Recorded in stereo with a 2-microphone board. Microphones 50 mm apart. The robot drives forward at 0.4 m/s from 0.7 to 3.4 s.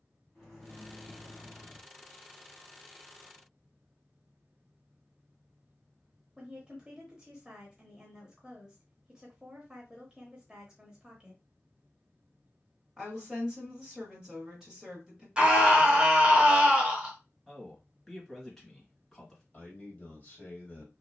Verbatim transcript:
When he had completed the two sides and the end that was closed, he took four or five little canvas bags from his pocket. I will send some of the servants over to serve the... Ah! Oh, be a brother to me, called the... I need not say that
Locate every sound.
0.3 s a microwave: centre (ahead or behind), 1.5 m
6.4 s a woman speaking: 15° right (ahead or behind), 1.0 m
13.0 s a woman speaking: 15° right (ahead or behind), 1.6 m
15.4 s a scream: 25° right (ahead or behind), 0.9 m
17.5 s a man speaking: 5° left (ahead or behind), 1.7 m
19.5 s a man speaking: 30° left (ahead or behind), 1.6 m